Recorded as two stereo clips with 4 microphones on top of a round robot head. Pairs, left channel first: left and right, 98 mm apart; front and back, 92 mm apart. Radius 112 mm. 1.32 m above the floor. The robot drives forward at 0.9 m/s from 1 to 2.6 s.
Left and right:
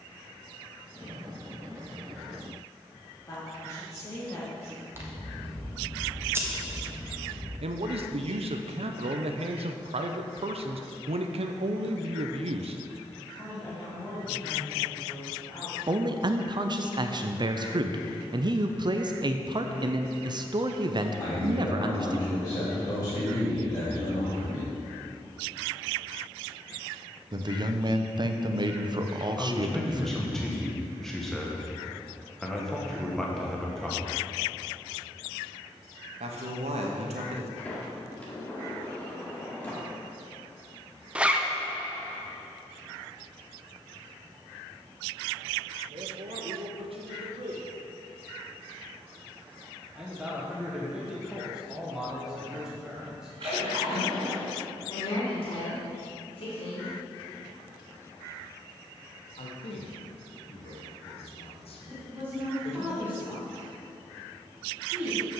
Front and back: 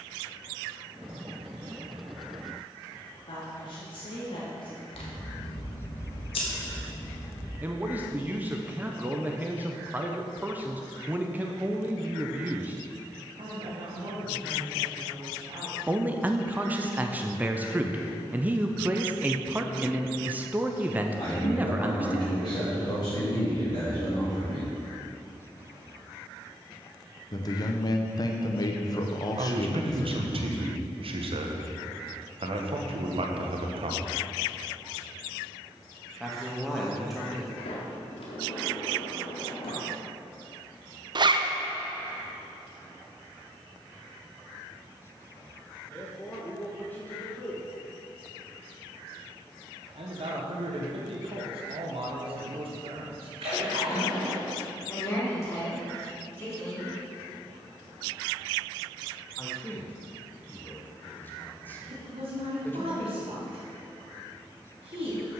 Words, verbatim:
And what is the use of capital in the hands of private persons when it can only be of use? Only unconscious action bears fruit, and he who plays a part in an historic event can never understand. Then the young man thanked the maiden for all I was she's been making through. some tea, she said, and I thought you would like another cup. After a while, he tried a cup. Therefore, we will produce the fruit. And about one hundred fifty colts, all models of yours and parents. My man in ten? Fifteen? I think, he wrote with his thoughts. It was my It was father's fault. He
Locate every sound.
3.3 s a woman speaking: 35° left, 2 m
4.9 s scissors: 25° right, 1.5 m
7.6 s a man speaking: 105° right, 0.5 m
13.4 s a woman speaking: 145° left, 2 m
15.9 s a man speaking: 110° right, 0.6 m
21.2 s a man speaking: 40° left, 2.5 m
27.3 s a man speaking: 45° right, 0.8 m
29.4 s a man speaking: 175° left, 1.3 m
36.2 s a man speaking: 90° right, 1.2 m
37.6 s a sliding door: 15° left, 1.6 m
41.1 s a zipper: 165° right, 0.7 m
45.9 s a man speaking: 70° right, 1.5 m
50.0 s a man speaking: 175° right, 1.2 m
53.4 s a splash: 140° right, 3 m
54.9 s a woman speaking: 60° left, 3 m
59.4 s a man speaking: 70° left, 1.7 m
61.9 s a woman speaking: 160° right, 2.5 m